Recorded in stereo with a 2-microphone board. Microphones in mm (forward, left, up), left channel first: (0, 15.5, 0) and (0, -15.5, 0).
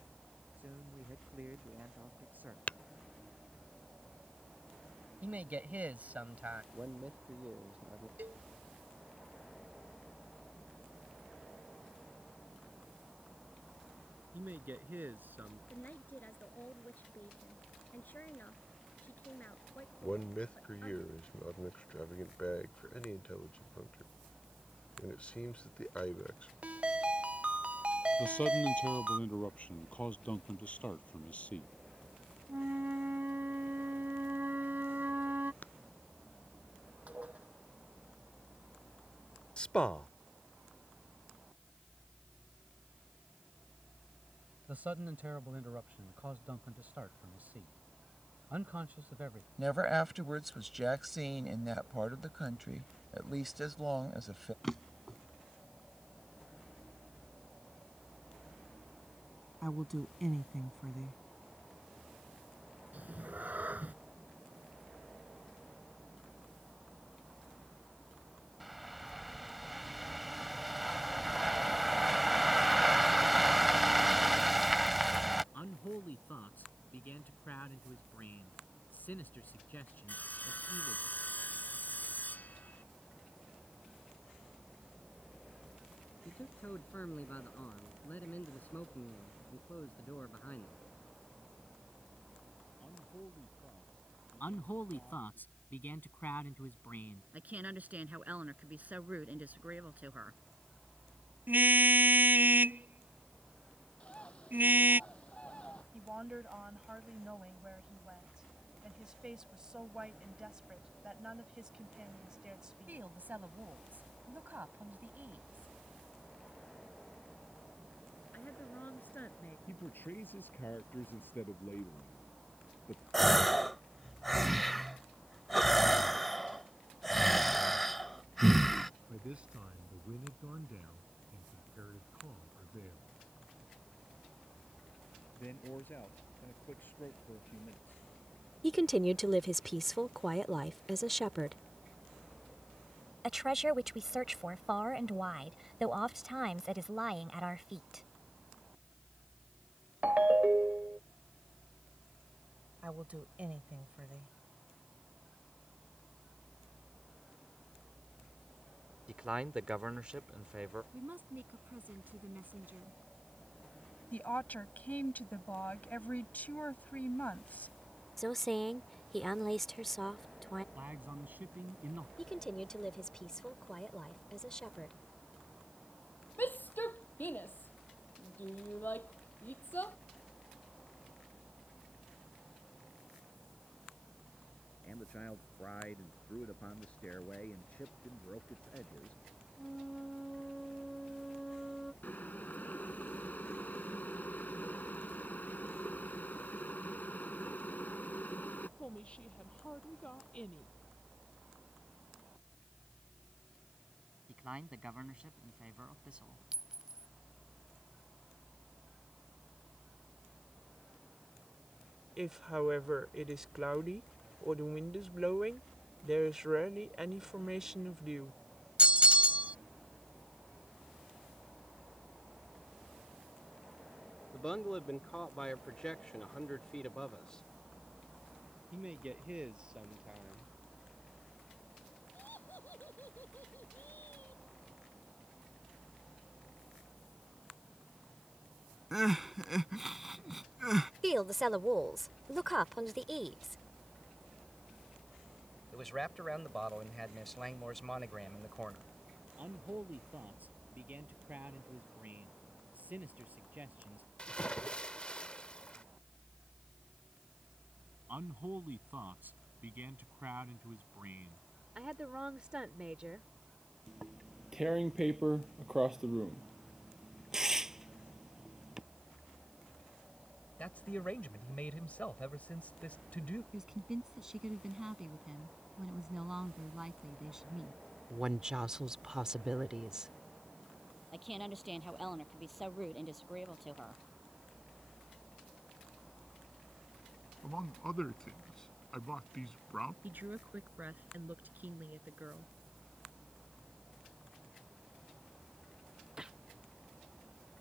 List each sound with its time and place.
0.6 s a man speaking: 65° right (ahead or behind)
2.7 s tapping: 50° left (ahead or behind)
5.2 s a man speaking: 55° right (ahead or behind)
6.7 s a man speaking: 40° right (ahead or behind)
8.2 s a cowbell: 75° right (ahead or behind)
14.3 s a man speaking: 75° right (ahead or behind)
15.7 s a woman speaking: 65° left (ahead or behind)
20.0 s a man speaking: 40° left (ahead or behind)
26.6 s a ringtone: 40° right (ahead or behind)
28.2 s a man speaking: 45° left (ahead or behind)
32.5 s a flute: 75° right (ahead or behind)
35.6 s tapping: 65° left (ahead or behind)
37.1 s dishes clattering: 50° right (ahead or behind)
39.6 s a man speaking: 30° left (ahead or behind)
44.7 s a man speaking: 60° right (ahead or behind)
49.6 s a woman speaking: 5° right (ahead or behind)
54.6 s a drawer: 10° left (ahead or behind)
59.6 s a woman speaking: 5° left (ahead or behind)
62.9 s a cat meowing: 60° right (ahead or behind)
68.6 s a bird: centre (ahead or behind)
75.5 s a man speaking: 70° left (ahead or behind)
80.1 s sawing: 60° left (ahead or behind)
86.2 s a man speaking: 60° left (ahead or behind)
92.8 s a man speaking: 30° left (ahead or behind)
94.4 s a man speaking: 75° left (ahead or behind)
97.3 s a woman speaking: 55° right (ahead or behind)
101.5 s a car horn: 75° right (ahead or behind)
104.0 s a bird: 35° left (ahead or behind)
105.9 s a woman speaking: 25° right (ahead or behind)
112.9 s a woman speaking: 65° right (ahead or behind)
118.3 s a woman speaking: 70° left (ahead or behind)
119.7 s a man speaking: 85° left
123.1 s a gasp: 5° left (ahead or behind)
129.1 s a man speaking: 40° right (ahead or behind)
135.3 s a man speaking: 80° left
138.6 s a woman speaking: 5° left (ahead or behind)
143.2 s a woman speaking: 10° right (ahead or behind)
150.0 s a ringtone: 45° right (ahead or behind)
152.8 s a woman speaking: 45° right (ahead or behind)
159.1 s a man speaking: 35° right (ahead or behind)
160.9 s a woman speaking: 70° right (ahead or behind)
164.1 s a woman speaking: 55° left (ahead or behind)
168.2 s a woman speaking: 10° left (ahead or behind)
170.8 s a man speaking: 70° right (ahead or behind)
172.2 s a woman speaking: 20° left (ahead or behind)
176.4 s a shout: 70° left (ahead or behind)
184.8 s a man speaking: 45° left (ahead or behind)
189.6 s a flute: 5° left (ahead or behind)
192.0 s boiling: 65° left (ahead or behind)
198.8 s a woman speaking: 35° left (ahead or behind)
204.3 s a man speaking: 35° right (ahead or behind)
206.5 s a clink: 20° right (ahead or behind)
212.2 s a woman speaking: 15° right (ahead or behind)
218.8 s a bell: 40° right (ahead or behind)
224.3 s a man speaking: 25° left (ahead or behind)
228.7 s a man speaking: 35° right (ahead or behind)
232.1 s laughter: 75° left (ahead or behind)
238.9 s crying: 5° right (ahead or behind)
241.0 s a woman speaking: 5° left (ahead or behind)
245.7 s a man speaking: 5° left (ahead or behind)
249.4 s a man speaking: 60° right (ahead or behind)
254.2 s a splash: 35° left (ahead or behind)
258.1 s a man speaking: 70° right (ahead or behind)
261.8 s a woman speaking: 30° right (ahead or behind)
263.9 s tearing paper: 15° right (ahead or behind)
270.6 s a man speaking: 50° left (ahead or behind)
273.5 s a woman speaking: 20° right (ahead or behind)
278.1 s a woman speaking: 20° right (ahead or behind)
281.1 s a woman speaking: centre (ahead or behind)
287.4 s a man speaking: 15° left (ahead or behind)
290.0 s a woman speaking: 65° right (ahead or behind)
296.2 s a gunshot: 25° right (ahead or behind)